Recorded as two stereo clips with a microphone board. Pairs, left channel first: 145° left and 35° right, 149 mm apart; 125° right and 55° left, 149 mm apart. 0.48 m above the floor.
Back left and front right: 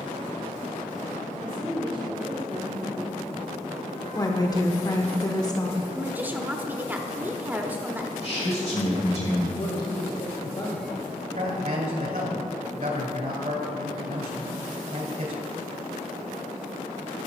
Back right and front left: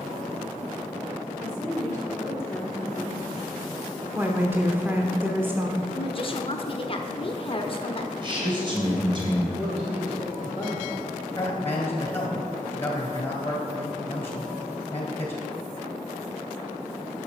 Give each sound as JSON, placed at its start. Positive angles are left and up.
{"t": 1.4, "sound": "a woman speaking", "azimuth_deg": -60, "distance_m": 1.5}
{"t": 4.2, "sound": "a woman speaking", "azimuth_deg": 115, "distance_m": 0.7}
{"t": 5.9, "sound": "a woman speaking", "azimuth_deg": -105, "distance_m": 0.8}
{"t": 8.2, "sound": "a man speaking", "azimuth_deg": 110, "distance_m": 3.0}
{"t": 9.6, "sound": "a man speaking", "azimuth_deg": 135, "distance_m": 1.7}
{"t": 11.3, "sound": "a man speaking", "azimuth_deg": -50, "distance_m": 2.0}